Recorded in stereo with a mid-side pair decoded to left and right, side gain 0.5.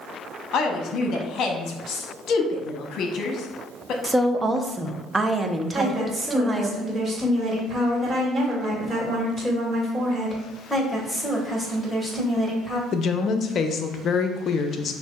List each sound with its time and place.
0.5 s a woman speaking: 65° left, 0.9 m
4.0 s a woman speaking: 20° right, 0.7 m
5.7 s a woman speaking: 30° right, 2.0 m
10.7 s a woman speaking: straight ahead, 1.6 m
12.9 s a woman speaking: 55° left, 0.6 m